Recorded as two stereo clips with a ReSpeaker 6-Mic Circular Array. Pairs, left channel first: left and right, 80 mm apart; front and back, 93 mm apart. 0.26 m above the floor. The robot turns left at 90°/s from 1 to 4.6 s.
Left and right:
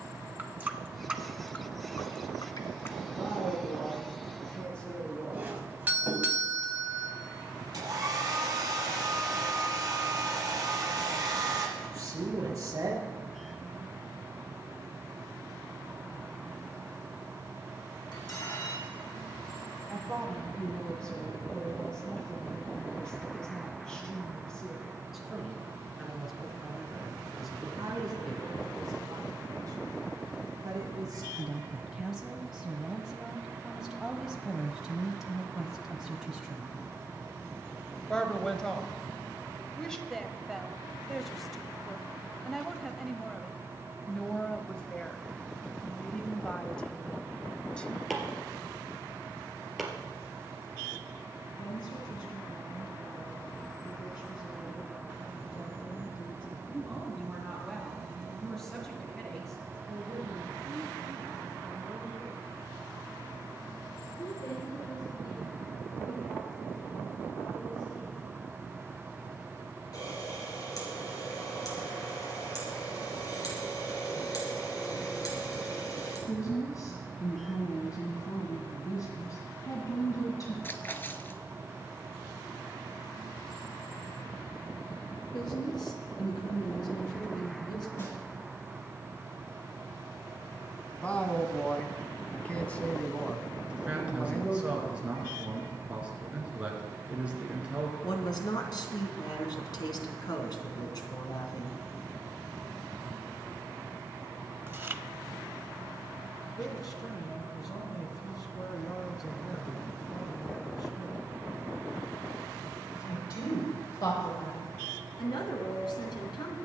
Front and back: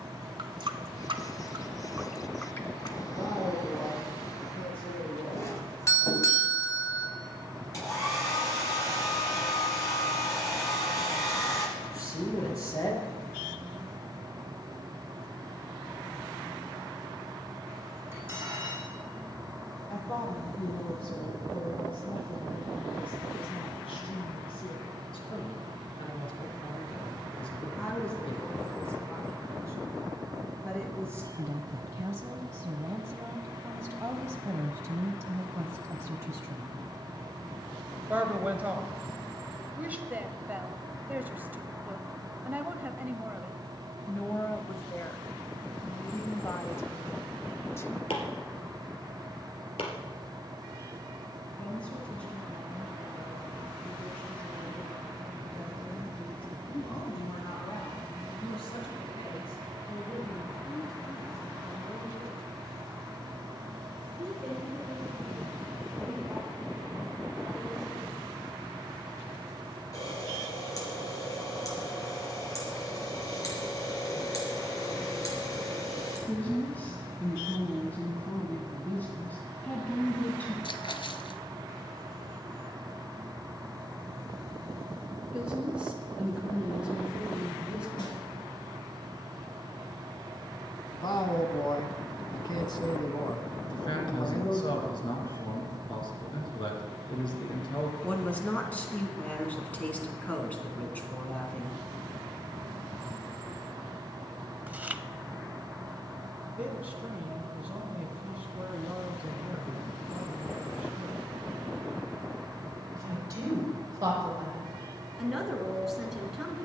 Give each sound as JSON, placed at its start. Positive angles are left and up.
{"t": 0.4, "sound": "a running tap", "azimuth_deg": -155, "distance_m": 1.4}
{"t": 3.1, "sound": "a man speaking", "azimuth_deg": 150, "distance_m": 7.0}
{"t": 5.3, "sound": "a doorbell", "azimuth_deg": -35, "distance_m": 2.5}
{"t": 7.7, "sound": "a hair dryer", "azimuth_deg": -50, "distance_m": 6.5}
{"t": 11.8, "sound": "a man speaking", "azimuth_deg": -50, "distance_m": 5.0}
{"t": 18.1, "sound": "cutlery clinking", "azimuth_deg": 115, "distance_m": 7.5}
{"t": 19.9, "sound": "a woman speaking", "azimuth_deg": 10, "distance_m": 6.5}
{"t": 25.1, "sound": "a man speaking", "azimuth_deg": -5, "distance_m": 3.5}
{"t": 27.8, "sound": "a woman speaking", "azimuth_deg": -70, "distance_m": 2.5}
{"t": 31.4, "sound": "a woman speaking", "azimuth_deg": -170, "distance_m": 1.0}
{"t": 38.1, "sound": "a woman speaking", "azimuth_deg": 150, "distance_m": 1.5}
{"t": 40.1, "sound": "a woman speaking", "azimuth_deg": 175, "distance_m": 1.0}
{"t": 44.1, "sound": "a woman speaking", "azimuth_deg": 25, "distance_m": 1.0}
{"t": 48.1, "sound": "chopping", "azimuth_deg": -5, "distance_m": 3.0}
{"t": 51.6, "sound": "a woman speaking", "azimuth_deg": 75, "distance_m": 2.5}
{"t": 56.7, "sound": "a woman speaking", "azimuth_deg": 5, "distance_m": 5.5}
{"t": 59.9, "sound": "a woman speaking", "azimuth_deg": -50, "distance_m": 7.0}
{"t": 64.2, "sound": "a woman speaking", "azimuth_deg": 105, "distance_m": 4.5}
{"t": 69.9, "sound": "a camera shutter", "azimuth_deg": 50, "distance_m": 5.0}
{"t": 76.3, "sound": "a woman speaking", "azimuth_deg": 65, "distance_m": 1.8}
{"t": 80.6, "sound": "a splash", "azimuth_deg": 25, "distance_m": 1.0}
{"t": 85.3, "sound": "a woman speaking", "azimuth_deg": 105, "distance_m": 3.5}
{"t": 88.0, "sound": "a snare drum", "azimuth_deg": 35, "distance_m": 5.0}
{"t": 90.9, "sound": "a man speaking", "azimuth_deg": 20, "distance_m": 1.6}
{"t": 93.6, "sound": "a man speaking", "azimuth_deg": -20, "distance_m": 4.0}
{"t": 98.0, "sound": "a woman speaking", "azimuth_deg": 70, "distance_m": 2.5}
{"t": 104.7, "sound": "chewing", "azimuth_deg": -125, "distance_m": 0.6}
{"t": 106.5, "sound": "a man speaking", "azimuth_deg": 110, "distance_m": 2.5}
{"t": 113.0, "sound": "a woman speaking", "azimuth_deg": 125, "distance_m": 7.0}
{"t": 115.2, "sound": "a woman speaking", "azimuth_deg": 95, "distance_m": 3.0}